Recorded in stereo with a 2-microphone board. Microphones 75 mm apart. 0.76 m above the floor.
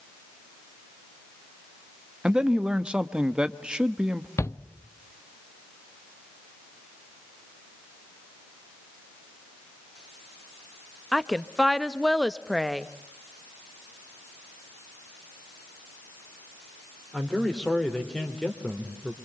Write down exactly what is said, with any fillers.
And then he learned something that should be important. I can fight as well as pray. I'm very sorry they can't get them.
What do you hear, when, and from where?
2.2 s a man speaking: 15° right (ahead or behind), 1.1 m
4.4 s a shout: 40° left (ahead or behind), 0.7 m
11.1 s a woman speaking: centre (ahead or behind), 0.7 m
17.1 s a man speaking: 5° left (ahead or behind), 2.5 m